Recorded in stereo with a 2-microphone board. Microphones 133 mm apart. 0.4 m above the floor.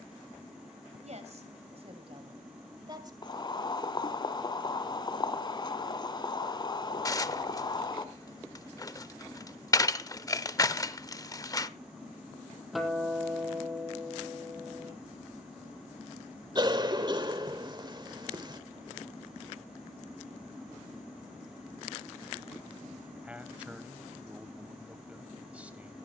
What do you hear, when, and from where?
1.0 s a woman speaking: 55° right (ahead or behind), 2.5 m; by 3.1 s 30° right (ahead or behind), 2.5 m
3.2 s boiling: 35° left (ahead or behind), 0.9 m
7.0 s dishes clattering: 25° left (ahead or behind), 0.6 m
12.7 s a guitar: centre (ahead or behind), 2.5 m
16.6 s a cough: 35° right (ahead or behind), 1.1 m
23.2 s a man speaking: 10° right (ahead or behind), 1.7 m